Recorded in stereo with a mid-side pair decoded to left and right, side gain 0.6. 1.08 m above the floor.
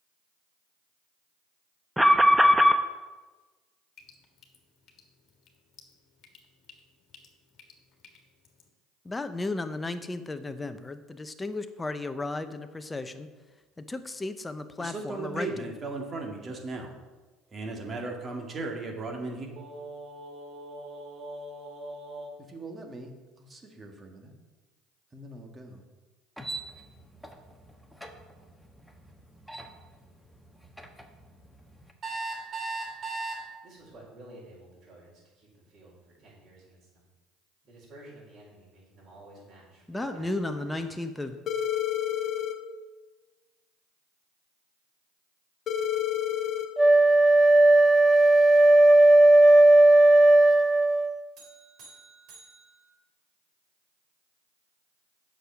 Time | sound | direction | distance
2.0 | an alarm | straight ahead | 0.7 m
4.0 | dripping | 50° left | 1.6 m
9.1 | a man speaking | 20° left | 0.7 m
14.8 | a man speaking | 30° right | 2 m
19.6 | singing | 50° right | 2.5 m
22.4 | a man speaking | 25° right | 1.7 m
26.4 | a squeak | 5° left | 1.1 m
32.0 | an alarm clock | 35° right | 5.5 m
33.6 | a man speaking | 45° right | 4.5 m
39.9 | a man speaking | 10° left | 0.7 m
41.5 | a phone ringing | 45° left | 1.1 m
46.8 | a flute | 15° right | 0.6 m
51.4 | a buzzer | 60° right | 3.5 m